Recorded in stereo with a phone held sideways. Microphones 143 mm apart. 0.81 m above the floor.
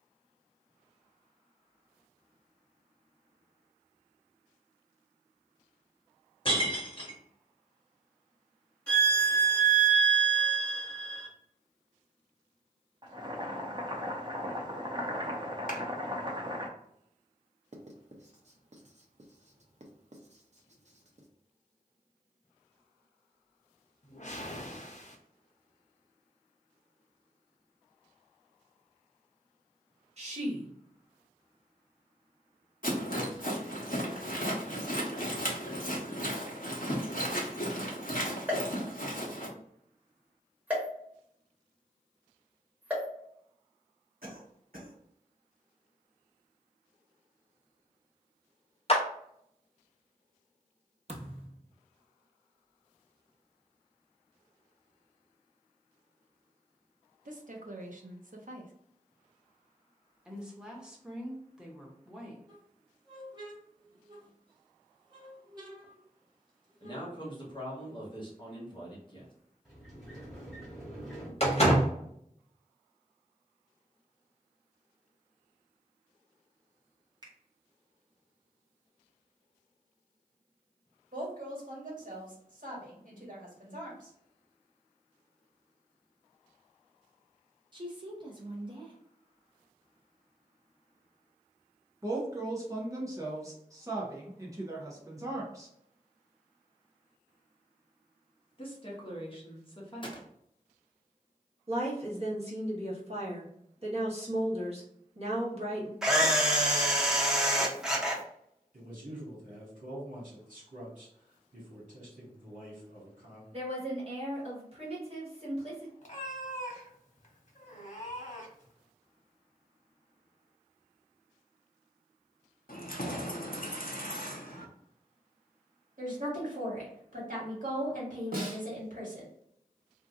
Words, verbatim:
She. This declaration suffice. And this last spring, they were white. And now comes the problem of this uninvited guest. Both girls flung themselves, sobbing, into their husband's arms. She seemed as one dead. Both girls flung themselves, sobbing, into their husband's arms. This declaration suffices. Life is then seen to be a fire that now smolders, now brightens. It was usual to have twelve months at the scrubs before testing the life of a common. There was an air of primitive simplicity. There's nothing for it but that we go and pay him a visit in person.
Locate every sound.
6.5 s breaking glass: 35° left (ahead or behind), 0.8 m
8.9 s a violin: 10° left (ahead or behind), 1.6 m
13.0 s boiling: 30° right (ahead or behind), 0.6 m
15.7 s a clap: 65° left (ahead or behind), 0.8 m
17.7 s writing: 50° right (ahead or behind), 0.6 m
24.0 s a whoosh: 55° left (ahead or behind), 0.6 m
30.2 s a woman speaking: 45° right (ahead or behind), 1.2 m
32.8 s a rattle: 70° left (ahead or behind), 0.8 m
38.5 s a pop: 10° right (ahead or behind), 1.3 m
44.2 s a cough: 75° right (ahead or behind), 1.6 m
48.9 s a clap: 40° left (ahead or behind), 0.6 m
51.1 s a thud: 50° right (ahead or behind), 1.1 m
57.2 s a woman speaking: 60° right (ahead or behind), 0.7 m
60.2 s a woman speaking: 5° right (ahead or behind), 0.9 m
62.5 s a squeak: 30° right (ahead or behind), 1.0 m
66.8 s a man speaking: 30° left (ahead or behind), 1.2 m
69.7 s a sliding door: 5° left (ahead or behind), 1.3 m
71.4 s a door slam: 45° left (ahead or behind), 0.9 m
77.2 s a finger snap: 25° right (ahead or behind), 1.0 m
81.1 s a woman speaking: 60° right (ahead or behind), 1.5 m
87.7 s a woman speaking: 30° right (ahead or behind), 0.7 m
92.0 s a woman speaking: 20° right (ahead or behind), 0.7 m
98.6 s a woman speaking: 35° left (ahead or behind), 0.9 m
100.0 s a gunshot: 35° left (ahead or behind), 0.7 m
101.7 s a woman speaking: 45° right (ahead or behind), 1.2 m
106.0 s a camera shutter: 5° right (ahead or behind), 0.6 m
108.7 s a man speaking: 65° right (ahead or behind), 1.7 m
113.5 s a woman speaking: 40° right (ahead or behind), 1.4 m
116.0 s a cat meowing: 55° left (ahead or behind), 0.9 m
122.7 s keys jangling: 75° left (ahead or behind), 0.6 m
126.0 s a woman speaking: 60° right (ahead or behind), 1.7 m
128.3 s a snare drum: 70° right (ahead or behind), 1.1 m